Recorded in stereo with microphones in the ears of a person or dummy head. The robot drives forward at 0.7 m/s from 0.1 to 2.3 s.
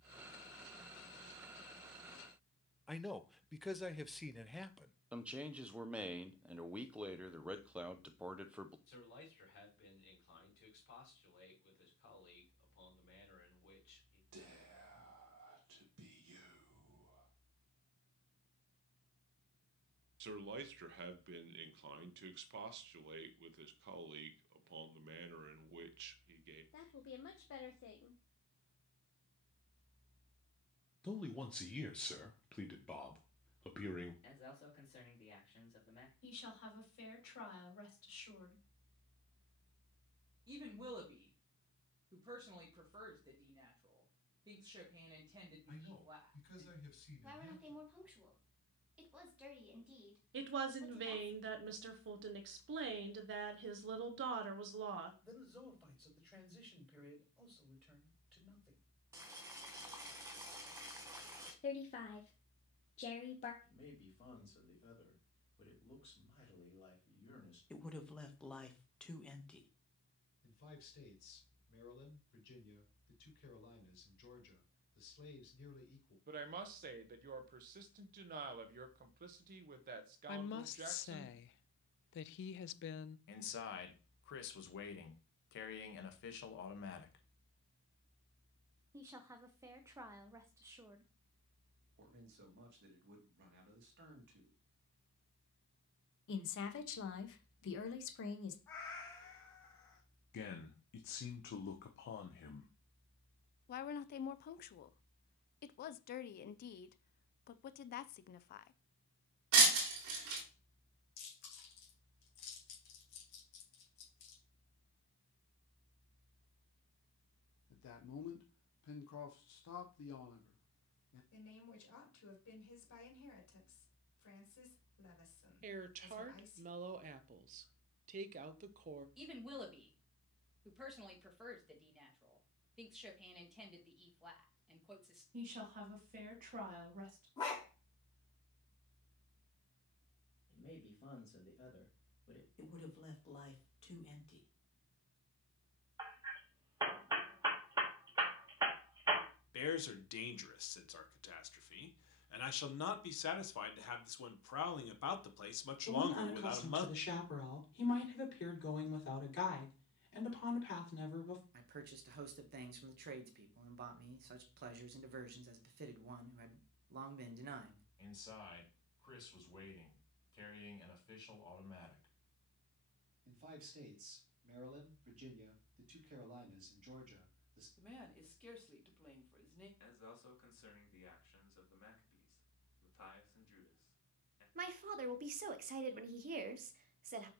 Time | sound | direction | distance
2.9 | a man speaking | centre (ahead or behind) | 0.5 m
5.1 | a man speaking | 5° right (ahead or behind) | 0.7 m
8.9 | a man speaking | 65° left (ahead or behind) | 4.5 m
14.3 | whispering | 70° right (ahead or behind) | 1.2 m
20.2 | a man speaking | 55° right (ahead or behind) | 1.0 m
26.7 | a woman speaking | 60° left (ahead or behind) | 0.8 m
31.0 | a man speaking | 5° left (ahead or behind) | 0.9 m
34.2 | a man speaking | 35° left (ahead or behind) | 3.5 m
36.2 | a woman speaking | 70° left (ahead or behind) | 4.5 m
40.5 | a woman speaking | 20° right (ahead or behind) | 1.5 m
45.7 | a man speaking | 60° left (ahead or behind) | 5 m
47.2 | a woman speaking | 5° right (ahead or behind) | 3.5 m
50.3 | a woman speaking | 60° right (ahead or behind) | 0.9 m
55.2 | a man speaking | centre (ahead or behind) | 4 m
59.1 | boiling | 15° right (ahead or behind) | 0.8 m
61.6 | a woman speaking | 35° left (ahead or behind) | 1.0 m
63.6 | a man speaking | 25° left (ahead or behind) | 3 m
67.7 | a man speaking | centre (ahead or behind) | 1.0 m
70.4 | a man speaking | 65° left (ahead or behind) | 5 m
76.3 | a woman speaking | 45° right (ahead or behind) | 1.1 m
80.3 | a woman speaking | 60° left (ahead or behind) | 0.6 m
83.3 | a man speaking | 50° left (ahead or behind) | 1.2 m
88.9 | a woman speaking | 15° right (ahead or behind) | 0.7 m
92.0 | a man speaking | 55° right (ahead or behind) | 2 m
96.3 | a woman speaking | 60° left (ahead or behind) | 1.3 m
98.7 | a cat meowing | 10° left (ahead or behind) | 0.9 m
100.3 | a man speaking | 50° left (ahead or behind) | 0.8 m
103.7 | a woman speaking | 45° left (ahead or behind) | 0.5 m
109.5 | breaking glass | 60° right (ahead or behind) | 2.5 m
111.2 | chewing | 45° left (ahead or behind) | 2 m
117.7 | a man speaking | 70° left (ahead or behind) | 0.9 m
121.3 | a woman speaking | 85° left | 3.5 m
125.6 | a woman speaking | 40° right (ahead or behind) | 0.7 m
129.2 | a woman speaking | centre (ahead or behind) | 1.9 m
135.3 | a woman speaking | 45° right (ahead or behind) | 2.0 m
137.4 | a dog barking | 20° left (ahead or behind) | 1.6 m
140.5 | a man speaking | 30° left (ahead or behind) | 2 m
142.6 | a man speaking | 25° left (ahead or behind) | 2.5 m
146.0 | hammering | 20° right (ahead or behind) | 1.6 m
149.5 | a man speaking | 75° left (ahead or behind) | 1.0 m
155.9 | a woman speaking | 60° left (ahead or behind) | 4.5 m
161.5 | a man speaking | 45° right (ahead or behind) | 1.1 m
168.0 | a man speaking | 25° left (ahead or behind) | 4 m
173.2 | a man speaking | 40° right (ahead or behind) | 3 m
177.8 | a woman speaking | 5° left (ahead or behind) | 2.5 m
179.8 | a man speaking | 80° left | 2.5 m
184.6 | a woman speaking | 45° right (ahead or behind) | 0.8 m